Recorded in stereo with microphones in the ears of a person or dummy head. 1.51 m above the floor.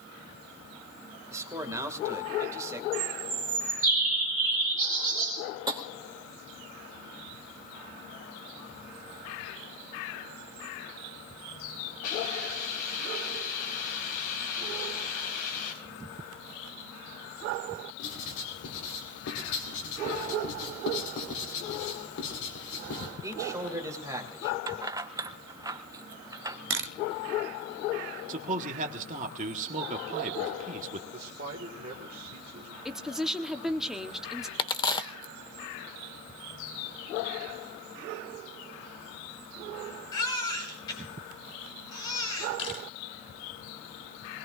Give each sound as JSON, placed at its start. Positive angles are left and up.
{"t": 1.3, "sound": "a man speaking", "side_deg": -15, "distance_m": 1.9}
{"t": 2.9, "sound": "a bird", "side_deg": -40, "distance_m": 2.5}
{"t": 5.7, "sound": "tapping", "side_deg": -20, "distance_m": 1.2}
{"t": 12.0, "sound": "a hiss", "side_deg": 55, "distance_m": 4.5}
{"t": 18.0, "sound": "writing", "side_deg": 75, "distance_m": 3.5}
{"t": 23.2, "sound": "a man speaking", "side_deg": -15, "distance_m": 3.0}
{"t": 24.7, "sound": "keys jangling", "side_deg": -20, "distance_m": 0.7}
{"t": 26.7, "sound": "a camera shutter", "side_deg": -60, "distance_m": 0.5}
{"t": 28.3, "sound": "a man speaking", "side_deg": -40, "distance_m": 1.2}
{"t": 31.1, "sound": "a man speaking", "side_deg": -45, "distance_m": 1.7}
{"t": 32.9, "sound": "a woman speaking", "side_deg": 0, "distance_m": 0.9}
{"t": 34.6, "sound": "a crack", "side_deg": 25, "distance_m": 0.5}
{"t": 40.1, "sound": "a baby crying", "side_deg": 25, "distance_m": 5.0}
{"t": 42.6, "sound": "a camera shutter", "side_deg": 40, "distance_m": 4.0}